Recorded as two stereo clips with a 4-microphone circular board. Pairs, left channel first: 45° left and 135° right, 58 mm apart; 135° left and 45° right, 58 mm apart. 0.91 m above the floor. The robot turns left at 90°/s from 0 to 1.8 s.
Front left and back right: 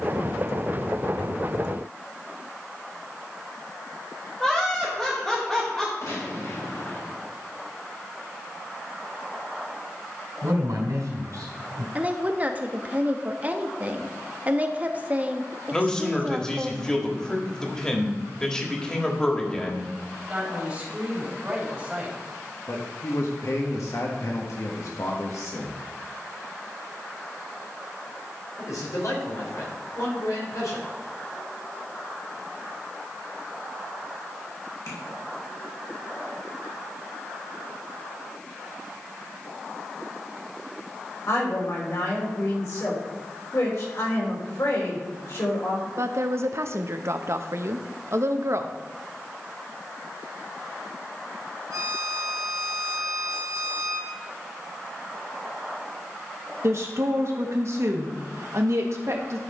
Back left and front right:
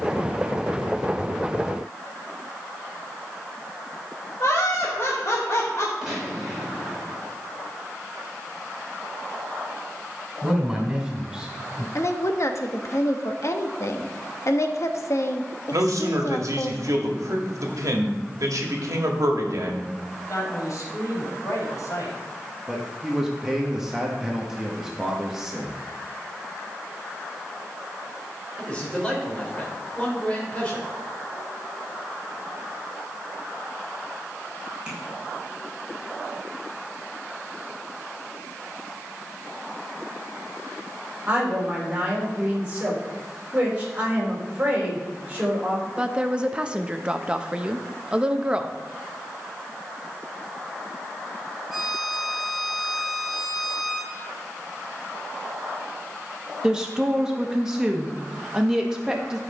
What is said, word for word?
One of my nephews. And they would not take a penny for anything. And they kept saying, no sooner did Zizi feel the prick of the pin than she became a bird again. Darko was screaming, right at the sight. But he was paying the sad penalty of his father's sin. This is delightful, my friend. One grand pleasure. I wore my Nile green silk, which I am afraid showed off. But there was a passenger dropped off for you, a little girl. Their stores were consumed, and the expected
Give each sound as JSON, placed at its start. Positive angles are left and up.
{"t": 4.4, "sound": "laughter", "azimuth_deg": 125, "distance_m": 1.3}
{"t": 6.0, "sound": "a gunshot", "azimuth_deg": 35, "distance_m": 4.0}
{"t": 10.4, "sound": "a man speaking", "azimuth_deg": -130, "distance_m": 3.5}
{"t": 11.9, "sound": "a woman speaking", "azimuth_deg": 165, "distance_m": 1.0}
{"t": 15.7, "sound": "a man speaking", "azimuth_deg": -30, "distance_m": 1.7}
{"t": 20.3, "sound": "a man speaking", "azimuth_deg": 150, "distance_m": 4.0}
{"t": 22.7, "sound": "a man speaking", "azimuth_deg": 35, "distance_m": 1.2}
{"t": 28.6, "sound": "a man speaking", "azimuth_deg": 65, "distance_m": 3.5}
{"t": 34.9, "sound": "tapping", "azimuth_deg": 30, "distance_m": 4.0}
{"t": 41.3, "sound": "a woman speaking", "azimuth_deg": 20, "distance_m": 3.5}
{"t": 46.0, "sound": "a woman speaking", "azimuth_deg": -115, "distance_m": 0.7}
{"t": 51.7, "sound": "a violin", "azimuth_deg": -135, "distance_m": 2.5}
{"t": 56.6, "sound": "a woman speaking", "azimuth_deg": -120, "distance_m": 1.5}